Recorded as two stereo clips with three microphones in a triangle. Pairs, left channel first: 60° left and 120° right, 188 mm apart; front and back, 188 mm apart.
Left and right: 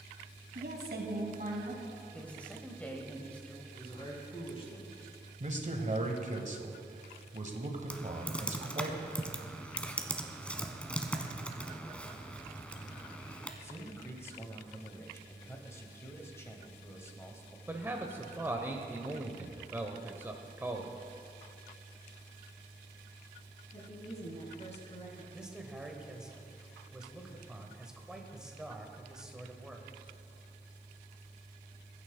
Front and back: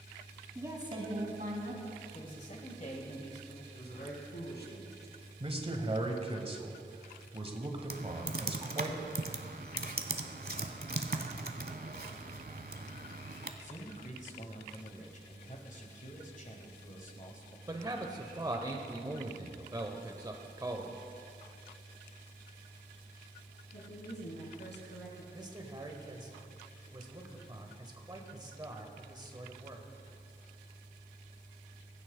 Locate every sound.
0.6 s a woman speaking: 105° right, 2 m; by 1.8 s 160° right, 2.5 m
2.1 s a man speaking: 20° right, 1.2 m
3.7 s a man speaking: 5° left, 3 m
5.4 s a man speaking: 140° right, 1.4 m
7.9 s typing on a keyboard: 145° left, 0.9 m
13.6 s a man speaking: 10° right, 1.7 m
17.7 s a man speaking: 170° right, 0.9 m
23.7 s a woman speaking: 5° left, 3.5 m
25.3 s a man speaking: 160° left, 1.4 m